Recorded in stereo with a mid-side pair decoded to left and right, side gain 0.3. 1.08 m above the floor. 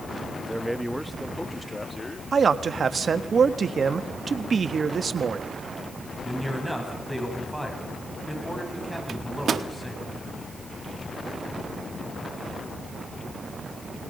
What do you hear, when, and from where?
0.4 s a man speaking: 20° right, 1.7 m; by 2.2 s 30° left, 2.5 m
2.3 s a man speaking: 60° right, 1.7 m
6.2 s a man speaking: straight ahead, 9 m
9.1 s a microwave: 70° right, 1.4 m